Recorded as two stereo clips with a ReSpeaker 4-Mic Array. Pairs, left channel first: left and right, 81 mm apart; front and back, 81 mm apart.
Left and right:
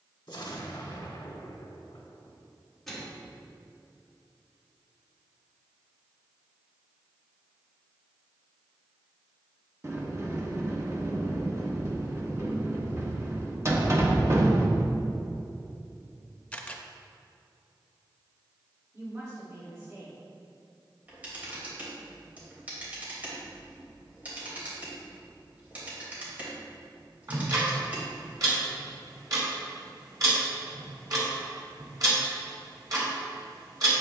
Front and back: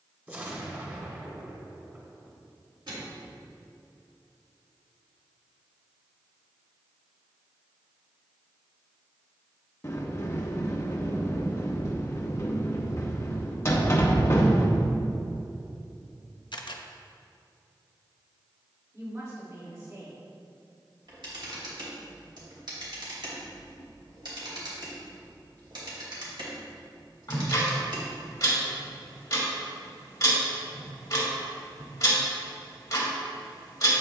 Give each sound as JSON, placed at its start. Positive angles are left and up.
{"t": 0.3, "sound": "an explosion", "azimuth_deg": 115, "distance_m": 1.4}
{"t": 2.9, "sound": "a microwave", "azimuth_deg": 175, "distance_m": 2.0}
{"t": 9.8, "sound": "a sliding door", "azimuth_deg": -45, "distance_m": 1.0}
{"t": 16.5, "sound": "a camera shutter", "azimuth_deg": 15, "distance_m": 0.6}
{"t": 18.9, "sound": "a woman speaking", "azimuth_deg": -135, "distance_m": 2.5}
{"t": 21.1, "sound": "a camera shutter", "azimuth_deg": -160, "distance_m": 2.5}
{"t": 27.3, "sound": "ticking", "azimuth_deg": -50, "distance_m": 2.5}